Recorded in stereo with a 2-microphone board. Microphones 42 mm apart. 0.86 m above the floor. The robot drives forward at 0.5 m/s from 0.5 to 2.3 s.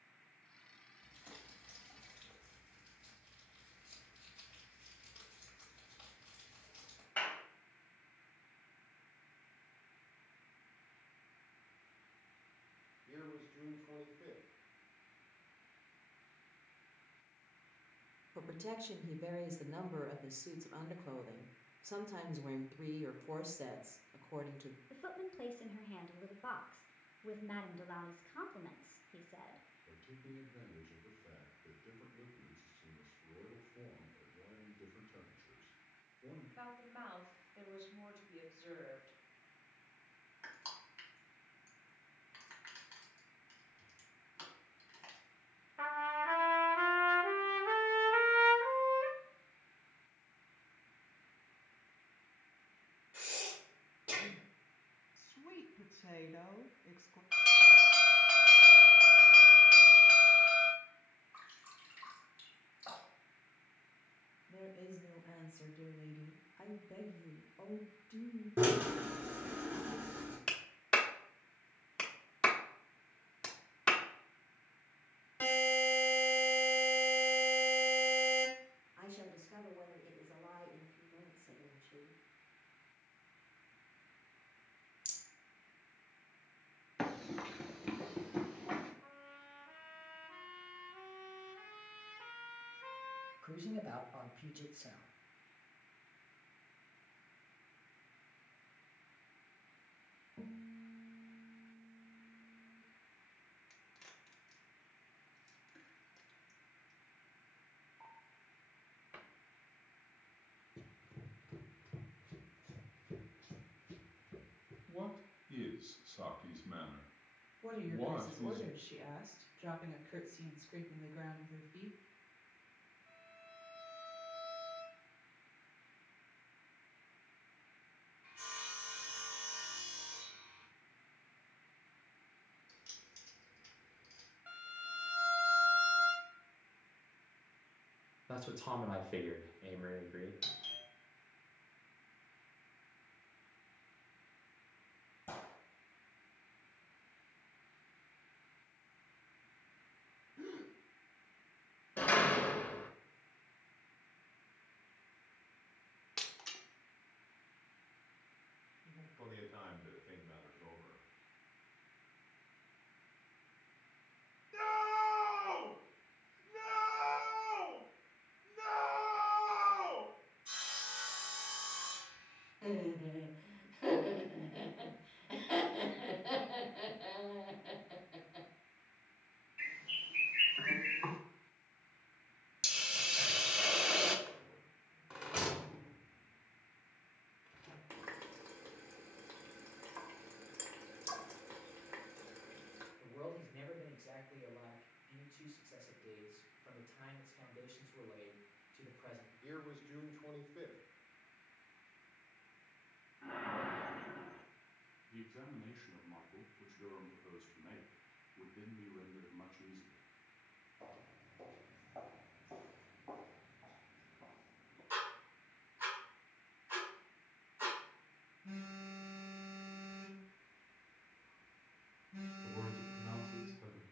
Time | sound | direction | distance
1.0 | crumpling | 40° right (ahead or behind) | 2 m
7.2 | a clap | 35° left (ahead or behind) | 0.6 m
13.1 | a man speaking | 55° right (ahead or behind) | 1.0 m
18.4 | a woman speaking | 65° right (ahead or behind) | 0.7 m
24.9 | a woman speaking | 30° left (ahead or behind) | 0.6 m
29.9 | a man speaking | 50° right (ahead or behind) | 3 m
36.6 | a woman speaking | 80° right | 1.7 m
40.4 | crushing | 70° right (ahead or behind) | 1.8 m
45.8 | a trumpet | 80° right | 0.6 m
53.1 | breathing | 45° right (ahead or behind) | 1.4 m
55.2 | a woman speaking | 65° left (ahead or behind) | 0.6 m
57.3 | an alarm | 15° right (ahead or behind) | 1.0 m
61.3 | dripping | 50° right (ahead or behind) | 3 m
64.5 | a woman speaking | 45° left (ahead or behind) | 0.8 m
68.6 | a drill | 55° right (ahead or behind) | 1.3 m
70.5 | a clap | 15° left (ahead or behind) | 1.1 m
75.4 | a buzzer | 50° left (ahead or behind) | 1.0 m
79.0 | a woman speaking | 70° right (ahead or behind) | 2.5 m
85.0 | a rattle | 40° right (ahead or behind) | 0.7 m
87.0 | running footsteps | 5° left (ahead or behind) | 0.8 m
89.0 | a trumpet | 35° right (ahead or behind) | 1.0 m
93.4 | a man speaking | 40° right (ahead or behind) | 0.9 m
100.4 | a guitar | 60° right (ahead or behind) | 0.9 m
103.7 | a crack | centre (ahead or behind) | 1.0 m
109.1 | a cupboard door | 55° right (ahead or behind) | 0.6 m
110.8 | running footsteps | 20° right (ahead or behind) | 0.9 m
114.9 | a man speaking | 45° right (ahead or behind) | 0.8 m
117.6 | a woman speaking | 65° right (ahead or behind) | 3 m
123.1 | a violin | 40° right (ahead or behind) | 1.3 m
128.2 | sawing | 60° right (ahead or behind) | 1.7 m
132.7 | keys jangling | 75° right (ahead or behind) | 1.7 m
134.5 | a violin | 45° right (ahead or behind) | 0.6 m
138.3 | a man speaking | 25° right (ahead or behind) | 0.7 m
140.4 | a doorbell | 15° left (ahead or behind) | 1.0 m
145.3 | a gunshot | 50° left (ahead or behind) | 1.2 m
150.4 | a gasp | 65° right (ahead or behind) | 3 m
152.0 | a door slam | 40° left (ahead or behind) | 0.5 m
156.2 | breaking glass | 5° left (ahead or behind) | 0.6 m
158.8 | a man speaking | 75° right (ahead or behind) | 2 m
164.5 | a scream | 5° right (ahead or behind) | 1.0 m
170.4 | sawing | 30° right (ahead or behind) | 2.5 m
172.6 | laughter | centre (ahead or behind) | 2.5 m
179.6 | a bird | 40° right (ahead or behind) | 0.9 m
182.6 | a hiss | 20° right (ahead or behind) | 0.6 m
184.3 | a rattle | 25° right (ahead or behind) | 0.9 m
187.9 | a running tap | 65° right (ahead or behind) | 0.7 m
193.0 | a man speaking | 60° right (ahead or behind) | 1.9 m
199.4 | a man speaking | 10° right (ahead or behind) | 1.7 m
203.2 | a whoosh | 15° left (ahead or behind) | 1.1 m
205.1 | a man speaking | centre (ahead or behind) | 1.5 m
210.8 | footsteps | 35° right (ahead or behind) | 1.0 m
214.9 | ticking | 75° right (ahead or behind) | 3 m
218.4 | a phone buzzing | 60° right (ahead or behind) | 1.9 m
222.4 | a man speaking | 55° right (ahead or behind) | 2 m